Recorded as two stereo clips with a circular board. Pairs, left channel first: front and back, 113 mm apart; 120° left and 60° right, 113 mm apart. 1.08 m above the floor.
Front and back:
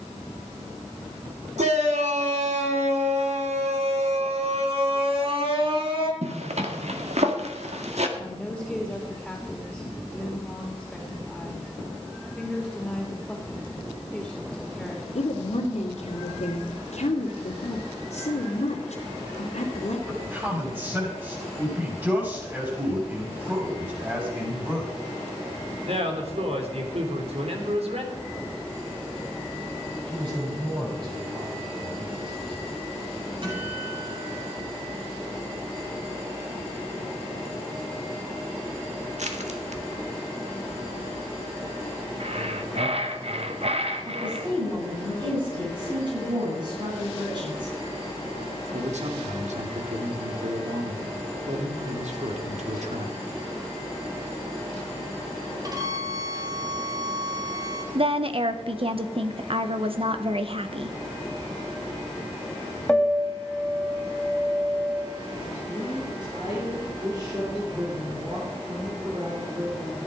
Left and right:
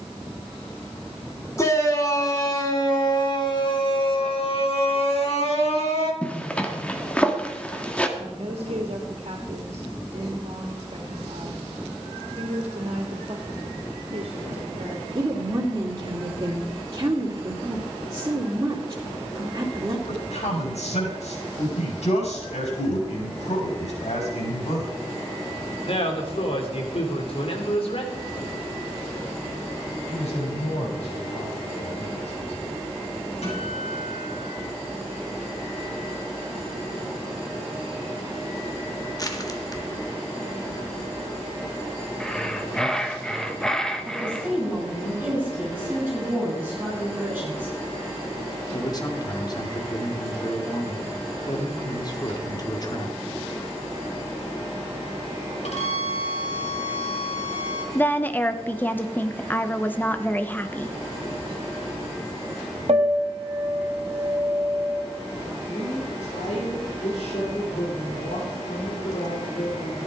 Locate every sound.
1.6 s a shout: 175° right, 3.5 m; by 6.1 s 135° left, 3 m
6.2 s a zipper: 160° right, 1.7 m
8.2 s a woman speaking: 85° right, 2 m
15.2 s a woman speaking: straight ahead, 2.5 m
20.1 s a man speaking: 105° left, 6.5 m
25.9 s a man speaking: 150° left, 3.5 m
30.1 s a man speaking: 135° left, 6.5 m
33.4 s a guitar: 140° left, 7 m
39.2 s crushing: 175° left, 1.6 m
42.2 s breathing: 155° right, 1.1 m
44.0 s a woman speaking: 135° right, 9 m
48.7 s a man speaking: 175° left, 2 m
55.6 s a violin: 125° left, 2 m
58.0 s a woman speaking: 170° right, 1.0 m
62.9 s a piano: 80° right, 2.5 m
65.7 s a woman speaking: 125° left, 3.5 m